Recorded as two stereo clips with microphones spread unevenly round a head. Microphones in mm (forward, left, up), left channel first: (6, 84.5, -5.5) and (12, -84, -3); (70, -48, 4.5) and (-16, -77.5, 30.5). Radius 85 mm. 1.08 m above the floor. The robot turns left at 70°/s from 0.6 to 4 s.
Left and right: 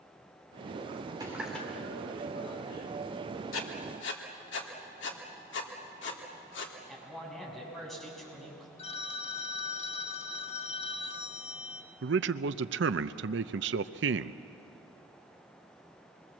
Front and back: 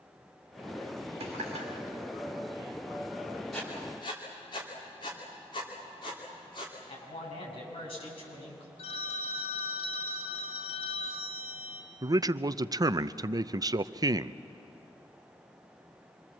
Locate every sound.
1.2 s a running tap: 155° right, 2.5 m; by 1.6 s 170° left, 2.5 m
3.5 s writing: 105° left, 2.5 m; by 6.7 s 75° left, 2.5 m
6.9 s a man speaking: 5° left, 7.5 m
8.8 s a phone ringing: 35° left, 1.1 m
12.0 s a man speaking: 105° right, 0.7 m